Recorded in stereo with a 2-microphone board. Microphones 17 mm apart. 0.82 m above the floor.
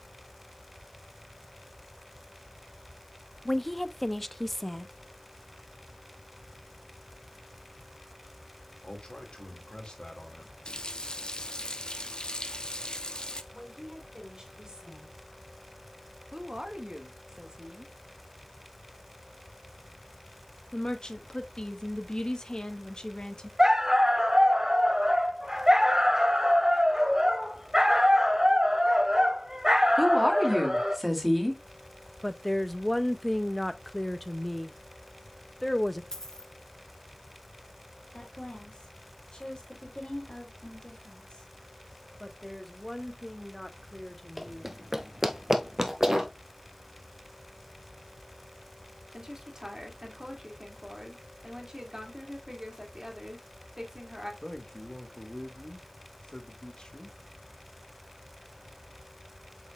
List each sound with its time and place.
3.5 s a woman speaking: 5° left (ahead or behind), 0.6 m
8.8 s a man speaking: 75° left (ahead or behind), 2.5 m
10.7 s a running tap: 65° left (ahead or behind), 0.7 m
13.5 s a woman speaking: 45° right (ahead or behind), 4.5 m
16.3 s a woman speaking: 55° right (ahead or behind), 1.3 m
20.7 s a woman speaking: 55° left (ahead or behind), 1.2 m
23.6 s a dog barking: 35° right (ahead or behind), 0.8 m
30.0 s a woman speaking: centre (ahead or behind), 1.9 m
32.2 s a woman speaking: centre (ahead or behind), 0.5 m
36.1 s a dropped coin: 35° left (ahead or behind), 1.0 m
38.1 s a woman speaking: 80° left, 2.5 m
42.2 s a woman speaking: 5° left (ahead or behind), 1.0 m
44.4 s running footsteps: 5° right (ahead or behind), 1.0 m; by 46.3 s 25° right (ahead or behind), 1.9 m
49.1 s a woman speaking: 40° right (ahead or behind), 2.5 m
54.4 s a man speaking: 60° left (ahead or behind), 1.3 m